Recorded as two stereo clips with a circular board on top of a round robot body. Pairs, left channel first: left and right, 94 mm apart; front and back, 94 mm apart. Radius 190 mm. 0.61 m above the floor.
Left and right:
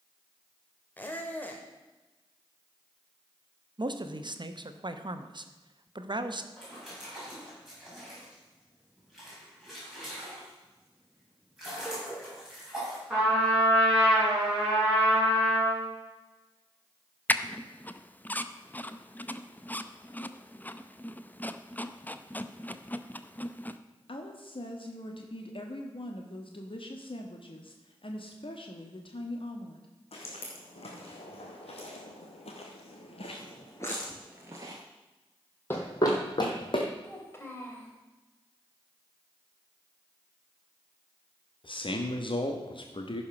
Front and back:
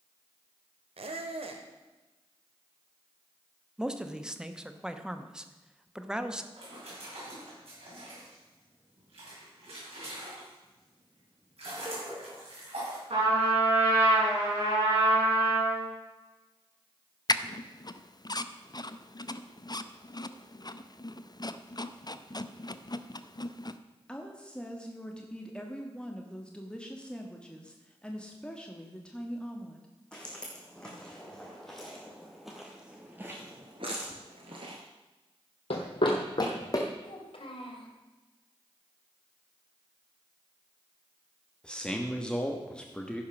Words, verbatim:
Most of these snakes are quite harmless, but rattlesnakes Alice says you are to eat every one of those delicious sandwiches, and especially the tiny omelet. Same result was produced.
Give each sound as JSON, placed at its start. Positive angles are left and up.
{"t": 1.0, "sound": "a squeak", "azimuth_deg": 160, "distance_m": 1.0}
{"t": 3.8, "sound": "a man speaking", "azimuth_deg": -100, "distance_m": 1.1}
{"t": 6.6, "sound": "a splash", "azimuth_deg": 180, "distance_m": 7.0}
{"t": 13.1, "sound": "a trumpet", "azimuth_deg": -170, "distance_m": 7.0}
{"t": 17.3, "sound": "a squeak", "azimuth_deg": 25, "distance_m": 0.7}
{"t": 24.1, "sound": "a woman speaking", "azimuth_deg": 80, "distance_m": 1.3}
{"t": 30.1, "sound": "footsteps", "azimuth_deg": 80, "distance_m": 3.0}
{"t": 35.7, "sound": "running footsteps", "azimuth_deg": 20, "distance_m": 0.9}
{"t": 37.0, "sound": "a child speaking", "azimuth_deg": 25, "distance_m": 2.5}
{"t": 41.6, "sound": "a man speaking", "azimuth_deg": 80, "distance_m": 1.2}